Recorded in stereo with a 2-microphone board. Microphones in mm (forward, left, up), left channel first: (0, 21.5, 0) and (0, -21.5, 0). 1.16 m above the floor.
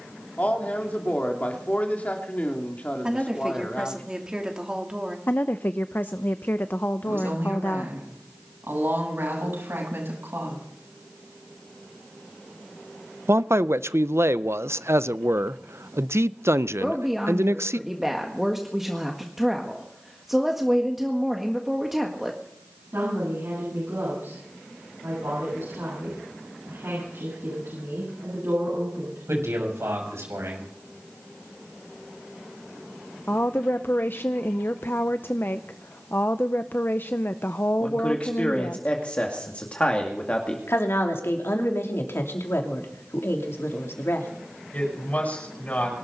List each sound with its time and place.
0.4 s a man speaking: 35° left (ahead or behind), 2.5 m
3.0 s a woman speaking: 20° right (ahead or behind), 3 m
5.3 s a woman speaking: 40° left (ahead or behind), 0.6 m
7.0 s a woman speaking: 60° right (ahead or behind), 8.5 m
13.3 s a man speaking: 70° right (ahead or behind), 0.5 m
16.8 s a woman speaking: 5° right (ahead or behind), 1.5 m
22.9 s a woman speaking: 75° right (ahead or behind), 10 m
29.3 s a man speaking: 75° right (ahead or behind), 6.5 m
33.3 s a woman speaking: 50° left (ahead or behind), 0.6 m
37.8 s a man speaking: 25° left (ahead or behind), 2 m
40.7 s a woman speaking: 65° left (ahead or behind), 3 m
44.7 s a woman speaking: 35° left (ahead or behind), 8 m